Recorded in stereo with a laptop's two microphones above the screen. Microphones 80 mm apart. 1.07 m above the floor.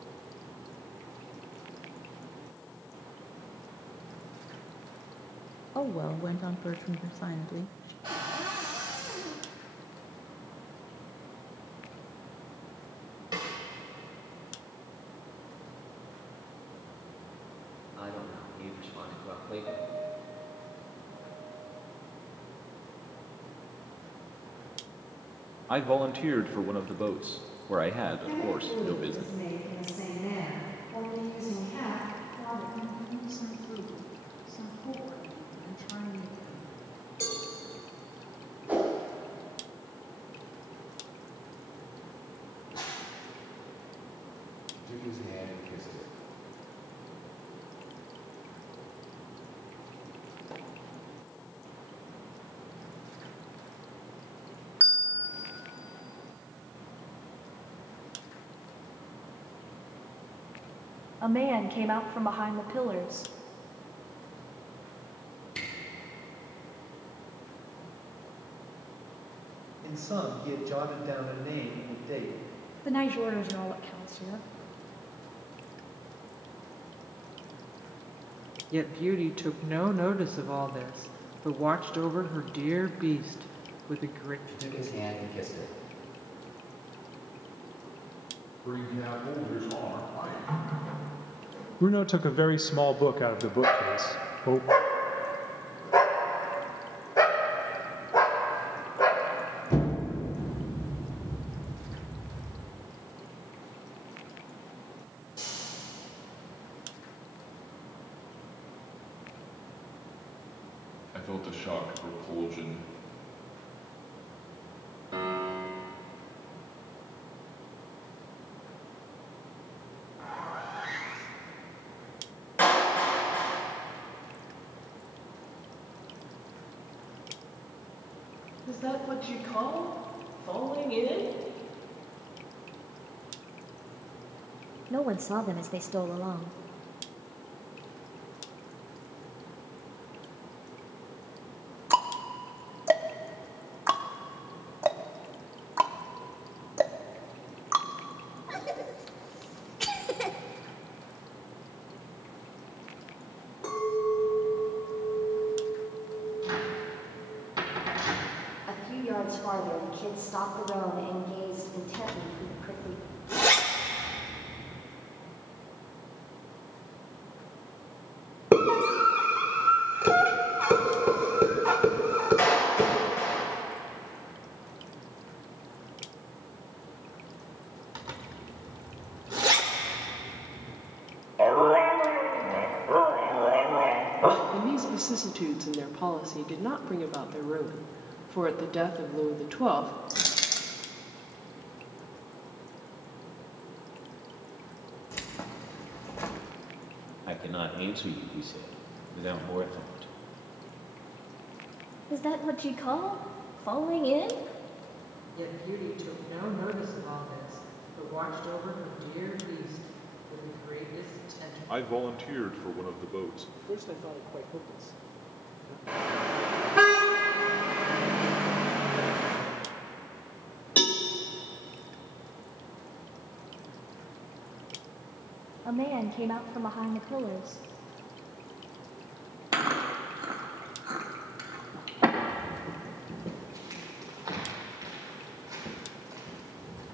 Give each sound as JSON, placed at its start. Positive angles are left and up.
{"t": 5.8, "sound": "a woman speaking", "side_deg": 45, "distance_m": 0.6}
{"t": 8.0, "sound": "a cupboard door", "side_deg": -80, "distance_m": 2.0}
{"t": 13.3, "sound": "a snare drum", "side_deg": -65, "distance_m": 4.5}
{"t": 18.0, "sound": "a man speaking", "side_deg": -20, "distance_m": 2.0}
{"t": 19.7, "sound": "a piano", "side_deg": 0, "distance_m": 5.5}
{"t": 25.7, "sound": "a man speaking", "side_deg": -20, "distance_m": 0.7}
{"t": 28.2, "sound": "a woman speaking", "side_deg": 40, "distance_m": 6.5}
{"t": 32.7, "sound": "a woman speaking", "side_deg": 65, "distance_m": 7.5}
{"t": 37.2, "sound": "a cowbell", "side_deg": 40, "distance_m": 5.5}
{"t": 38.7, "sound": "a whoosh", "side_deg": -20, "distance_m": 7.5}
{"t": 42.7, "sound": "a crack", "side_deg": 80, "distance_m": 5.0}
{"t": 44.7, "sound": "a man speaking", "side_deg": 55, "distance_m": 3.0}
{"t": 50.5, "sound": "a splash", "side_deg": 0, "distance_m": 5.0}
{"t": 54.8, "sound": "a bell", "side_deg": 25, "distance_m": 0.9}
{"t": 61.2, "sound": "a woman speaking", "side_deg": -30, "distance_m": 0.8}
{"t": 65.5, "sound": "a camera shutter", "side_deg": 10, "distance_m": 7.5}
{"t": 69.8, "sound": "a man speaking", "side_deg": -45, "distance_m": 4.5}
{"t": 72.8, "sound": "a woman speaking", "side_deg": 30, "distance_m": 1.1}
{"t": 78.7, "sound": "a woman speaking", "side_deg": -20, "distance_m": 0.8}
{"t": 84.5, "sound": "a man speaking", "side_deg": 40, "distance_m": 3.0}
{"t": 88.6, "sound": "a man speaking", "side_deg": 60, "distance_m": 6.0}
{"t": 90.5, "sound": "a running tap", "side_deg": -5, "distance_m": 3.0}
{"t": 91.8, "sound": "a man speaking", "side_deg": 60, "distance_m": 0.6}
{"t": 93.6, "sound": "a dog barking", "side_deg": 55, "distance_m": 2.5}
{"t": 99.7, "sound": "an explosion", "side_deg": 80, "distance_m": 2.0}
{"t": 105.4, "sound": "frying", "side_deg": 85, "distance_m": 4.0}
{"t": 111.1, "sound": "a man speaking", "side_deg": 5, "distance_m": 5.5}
{"t": 115.1, "sound": "a piano", "side_deg": -75, "distance_m": 5.5}
{"t": 120.2, "sound": "a zipper", "side_deg": 0, "distance_m": 3.5}
{"t": 122.6, "sound": "a clap", "side_deg": 25, "distance_m": 4.5}
{"t": 128.7, "sound": "a woman speaking", "side_deg": 20, "distance_m": 6.5}
{"t": 134.9, "sound": "a woman speaking", "side_deg": -30, "distance_m": 0.8}
{"t": 141.9, "sound": "ticking", "side_deg": -30, "distance_m": 0.7}
{"t": 148.5, "sound": "a cough", "side_deg": 5, "distance_m": 1.0}
{"t": 153.6, "sound": "a clink", "side_deg": 80, "distance_m": 2.5}
{"t": 156.4, "sound": "a cupboard door", "side_deg": -75, "distance_m": 3.5}
{"t": 158.7, "sound": "a woman speaking", "side_deg": 20, "distance_m": 5.5}
{"t": 161.9, "sound": "a zipper", "side_deg": 35, "distance_m": 1.4}
{"t": 168.5, "sound": "a scream", "side_deg": -25, "distance_m": 4.0}
{"t": 172.4, "sound": "a clap", "side_deg": 40, "distance_m": 4.0}
{"t": 177.9, "sound": "a zipper", "side_deg": -65, "distance_m": 1.7}
{"t": 181.4, "sound": "a dog barking", "side_deg": -20, "distance_m": 1.7}
{"t": 184.5, "sound": "a woman speaking", "side_deg": -10, "distance_m": 1.5}
{"t": 190.1, "sound": "crushing", "side_deg": 60, "distance_m": 0.9}
{"t": 195.1, "sound": "keys jangling", "side_deg": 35, "distance_m": 1.2}
{"t": 197.3, "sound": "a man speaking", "side_deg": -85, "distance_m": 1.3}
{"t": 202.1, "sound": "a woman speaking", "side_deg": 25, "distance_m": 1.6}
{"t": 205.3, "sound": "a woman speaking", "side_deg": -80, "distance_m": 4.5}
{"t": 211.7, "sound": "a man speaking", "side_deg": -10, "distance_m": 1.5}
{"t": 213.6, "sound": "a man speaking", "side_deg": -45, "distance_m": 1.3}
{"t": 215.9, "sound": "a car horn", "side_deg": -20, "distance_m": 7.0}
{"t": 220.8, "sound": "a cowbell", "side_deg": 20, "distance_m": 1.3}
{"t": 225.7, "sound": "a woman speaking", "side_deg": -55, "distance_m": 0.6}
{"t": 229.5, "sound": "chewing", "side_deg": -60, "distance_m": 1.8}
{"t": 232.3, "sound": "footsteps", "side_deg": -65, "distance_m": 6.0}